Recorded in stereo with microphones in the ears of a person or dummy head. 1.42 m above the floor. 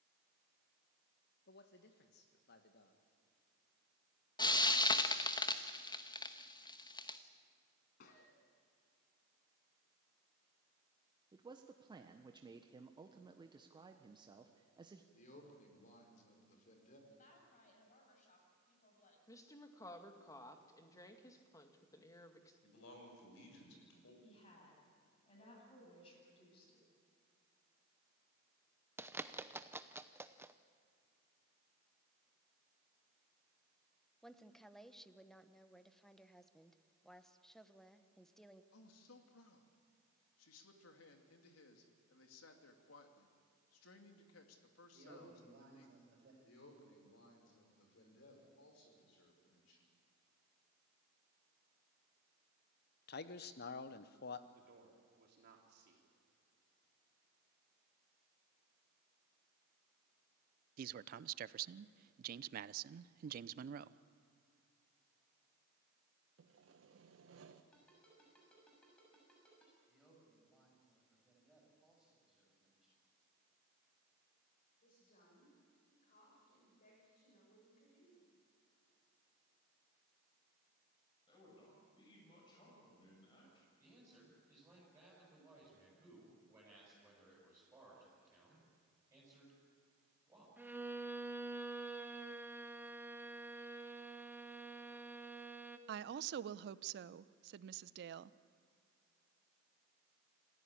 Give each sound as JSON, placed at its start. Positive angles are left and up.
{"t": 1.5, "sound": "a man speaking", "side_deg": 60, "distance_m": 1.9}
{"t": 4.4, "sound": "frying", "side_deg": 25, "distance_m": 1.0}
{"t": 8.0, "sound": "a gunshot", "side_deg": 50, "distance_m": 2.5}
{"t": 11.3, "sound": "a man speaking", "side_deg": -20, "distance_m": 1.1}
{"t": 15.1, "sound": "a man speaking", "side_deg": 50, "distance_m": 4.5}
{"t": 17.1, "sound": "a woman speaking", "side_deg": 45, "distance_m": 7.0}
{"t": 19.3, "sound": "a woman speaking", "side_deg": 20, "distance_m": 1.8}
{"t": 22.6, "sound": "a man speaking", "side_deg": 75, "distance_m": 7.0}
{"t": 24.2, "sound": "a woman speaking", "side_deg": 35, "distance_m": 9.0}
{"t": 29.0, "sound": "a bird", "side_deg": -10, "distance_m": 0.6}
{"t": 34.2, "sound": "a woman speaking", "side_deg": 0, "distance_m": 1.1}
{"t": 38.7, "sound": "a man speaking", "side_deg": 85, "distance_m": 2.5}
{"t": 44.9, "sound": "a man speaking", "side_deg": -60, "distance_m": 6.0}
{"t": 46.4, "sound": "a man speaking", "side_deg": 75, "distance_m": 5.5}
{"t": 53.1, "sound": "a man speaking", "side_deg": 55, "distance_m": 0.8}
{"t": 54.5, "sound": "a man speaking", "side_deg": -60, "distance_m": 3.5}
{"t": 60.8, "sound": "a man speaking", "side_deg": -50, "distance_m": 0.7}
{"t": 66.4, "sound": "sawing", "side_deg": -75, "distance_m": 1.4}
{"t": 67.7, "sound": "a ringtone", "side_deg": 10, "distance_m": 6.5}
{"t": 69.9, "sound": "a man speaking", "side_deg": 0, "distance_m": 7.5}
{"t": 74.8, "sound": "a woman speaking", "side_deg": 45, "distance_m": 8.0}
{"t": 81.3, "sound": "a man speaking", "side_deg": 30, "distance_m": 7.0}
{"t": 83.8, "sound": "a man speaking", "side_deg": -15, "distance_m": 7.5}
{"t": 90.6, "sound": "a violin", "side_deg": -10, "distance_m": 1.2}
{"t": 95.9, "sound": "a woman speaking", "side_deg": -65, "distance_m": 0.6}